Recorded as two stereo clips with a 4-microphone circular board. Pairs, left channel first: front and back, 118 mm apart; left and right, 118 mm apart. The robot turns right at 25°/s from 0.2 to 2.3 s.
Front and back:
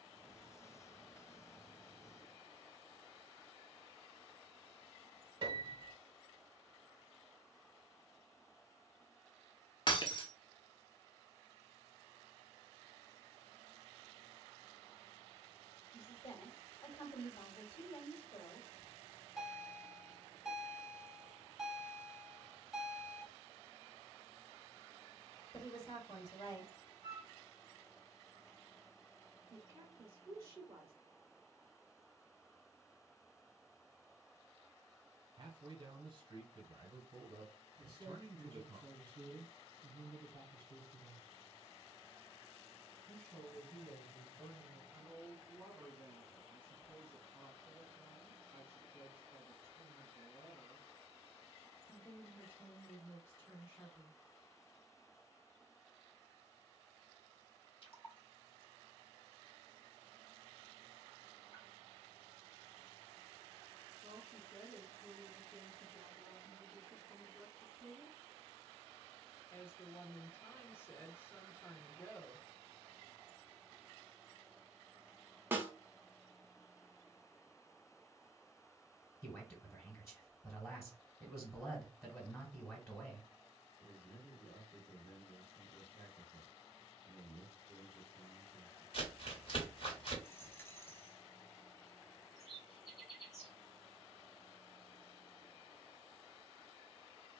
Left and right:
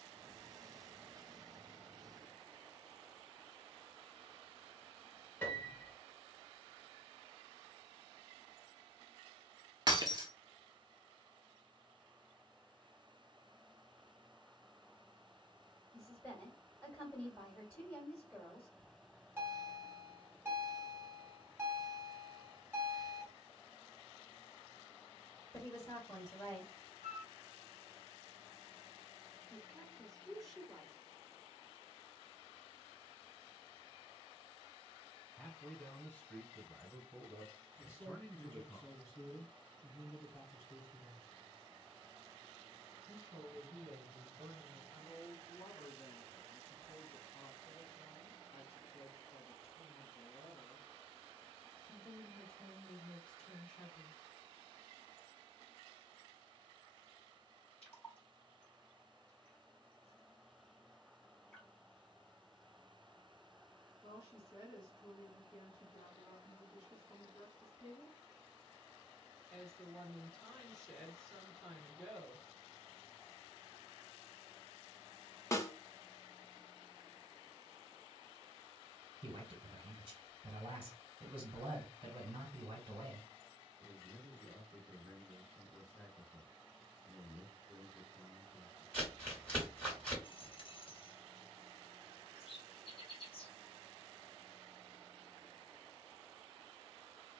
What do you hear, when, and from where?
5.4 s a piano: 155° left, 1.1 m
9.9 s breaking glass: 40° right, 0.7 m
15.9 s a woman speaking: 15° left, 1.5 m
18.8 s a bell: 95° right, 1.1 m
25.5 s a woman speaking: 40° left, 1.3 m
27.0 s a flute: 85° left, 1.9 m
29.5 s a woman speaking: 170° left, 0.8 m
35.4 s a man speaking: 160° left, 1.1 m
37.8 s a man speaking: 145° left, 1.3 m
43.1 s a man speaking: 55° right, 1.5 m
44.9 s a woman speaking: 105° left, 1.2 m
51.9 s a woman speaking: 25° left, 0.8 m
57.8 s a splash: 15° left, 1.7 m
64.0 s a woman speaking: 85° left, 1.6 m
69.5 s a woman speaking: 15° left, 1.0 m
75.5 s a snare drum: 125° left, 0.6 m
79.2 s a man speaking: 65° right, 1.2 m
83.8 s a man speaking: 5° left, 1.1 m
88.9 s crumpling: 10° left, 1.4 m
90.2 s a dropped coin: 65° left, 0.5 m
92.4 s a bird: 90° left, 1.1 m